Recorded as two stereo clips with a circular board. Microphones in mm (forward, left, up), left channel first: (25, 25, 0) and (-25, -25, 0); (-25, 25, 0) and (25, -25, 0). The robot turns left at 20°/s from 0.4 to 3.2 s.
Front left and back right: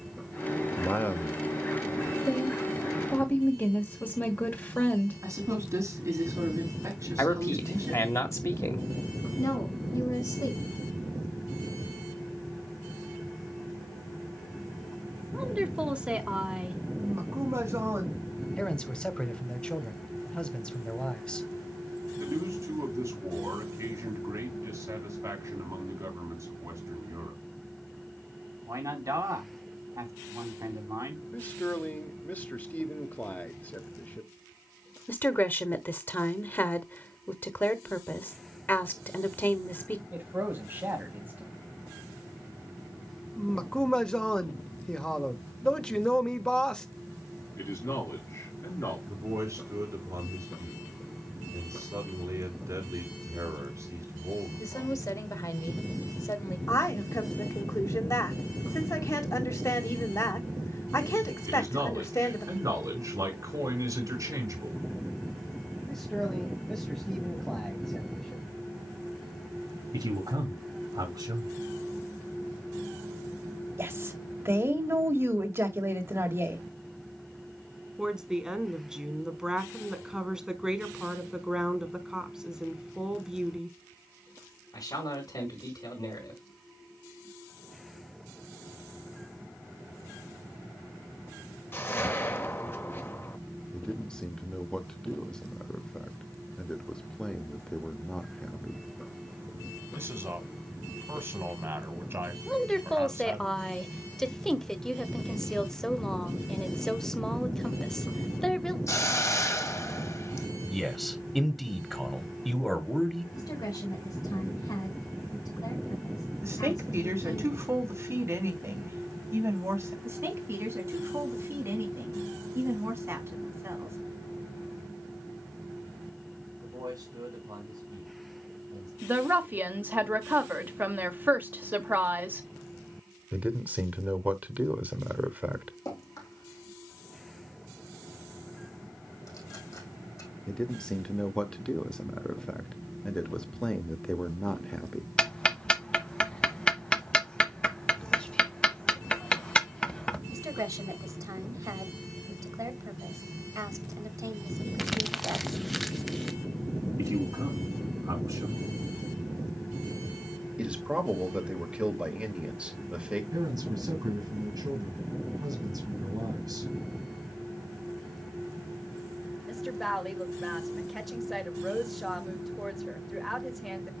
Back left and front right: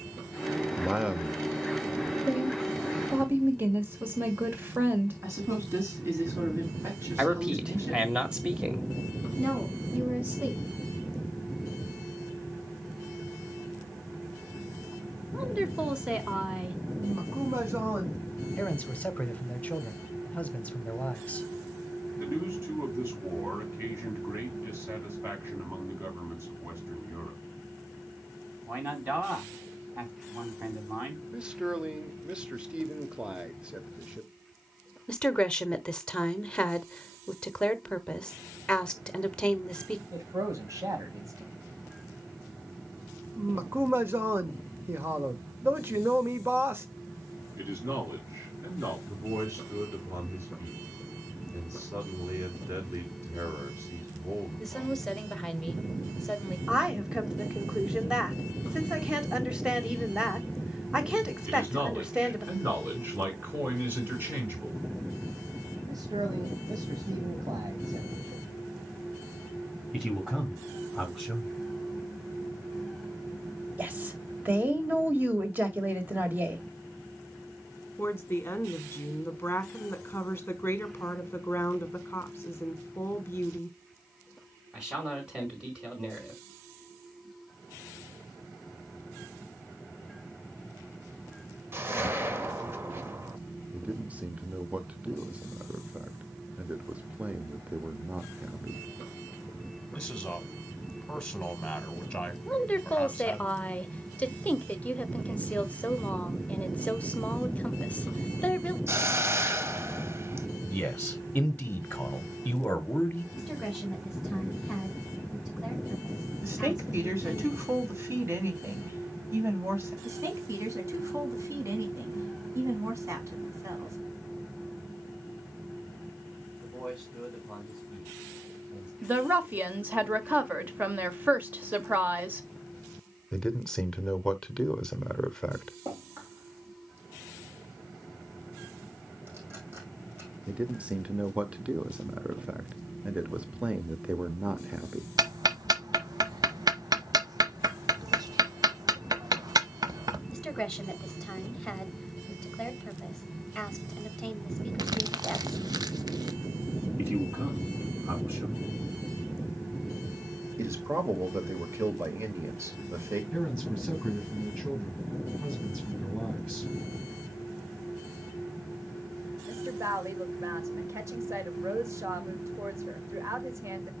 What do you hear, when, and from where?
0.8 s a man speaking: 20° left, 0.9 m; by 3.3 s 30° right, 0.9 m
2.3 s a woman speaking: 15° left, 1.7 m; by 5.2 s 5° right, 1.7 m
5.2 s a woman speaking: 95° right, 5 m
7.2 s a man speaking: 30° left, 1.5 m
9.4 s a woman speaking: 20° left, 3.5 m
15.3 s a woman speaking: 95° right, 1.3 m
17.0 s a man speaking: 95° right, 1.8 m
18.6 s a man speaking: 105° left, 1.1 m
22.2 s a man speaking: 95° right, 3.5 m
28.7 s a man speaking: 105° right, 3 m
31.3 s a man speaking: 15° left, 1.1 m
35.1 s a woman speaking: 70° left, 1.0 m
40.1 s a man speaking: 80° right, 2.5 m
43.4 s a man speaking: 25° right, 1.0 m
47.5 s a man speaking: 5° left, 4.5 m
49.1 s a man speaking: 95° right, 5 m
54.6 s a woman speaking: 50° left, 1.4 m
56.7 s a woman speaking: 30° left, 2.0 m
61.4 s a man speaking: 105° right, 5 m
65.8 s a man speaking: 35° right, 2 m
69.9 s a man speaking: 125° right, 3.5 m
73.8 s a woman speaking: 100° right, 2.0 m
78.0 s a woman speaking: 155° left, 1.2 m
84.7 s a man speaking: 35° left, 4 m
91.7 s a whoosh: straight ahead, 0.9 m
93.7 s a man speaking: 20° right, 0.8 m
99.9 s a man speaking: 150° right, 1.6 m
102.5 s a woman speaking: 115° left, 1.0 m
108.9 s a hiss: 5° left, 0.8 m
110.7 s a man speaking: 130° left, 1.2 m
113.3 s a woman speaking: 40° left, 3.5 m
116.4 s a woman speaking: 90° right, 3 m
120.0 s a woman speaking: 90° right, 3 m
126.6 s a man speaking: 120° right, 2.5 m
129.0 s a woman speaking: 95° right, 1.2 m
133.3 s a man speaking: 155° right, 1.0 m
135.8 s dripping: 10° left, 3.5 m
140.5 s a man speaking: 10° right, 0.8 m
145.2 s ticking: 30° right, 0.7 m
150.3 s a woman speaking: 140° right, 1.6 m
154.8 s crumpling: 45° right, 0.7 m
157.0 s a man speaking: 95° right, 4.5 m
160.6 s a man speaking: 70° right, 1.8 m
163.3 s a man speaking: 130° right, 3 m
169.5 s a woman speaking: 45° right, 1.4 m